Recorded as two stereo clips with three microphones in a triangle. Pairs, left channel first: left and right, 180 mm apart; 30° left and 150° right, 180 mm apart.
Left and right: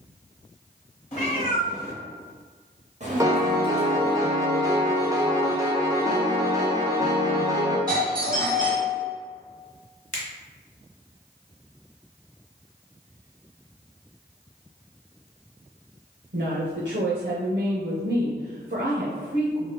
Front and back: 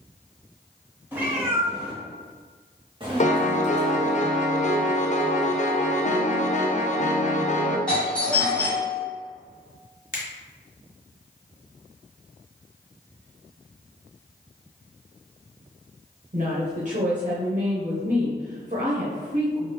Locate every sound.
1.1 s a cat meowing: 135° left, 1.2 m; by 4.2 s 80° right, 1.5 m
3.2 s a piano: 20° right, 0.5 m
7.9 s a doorbell: 55° right, 1.9 m
10.1 s a finger snap: 140° left, 1.2 m
16.3 s a woman speaking: 100° right, 0.7 m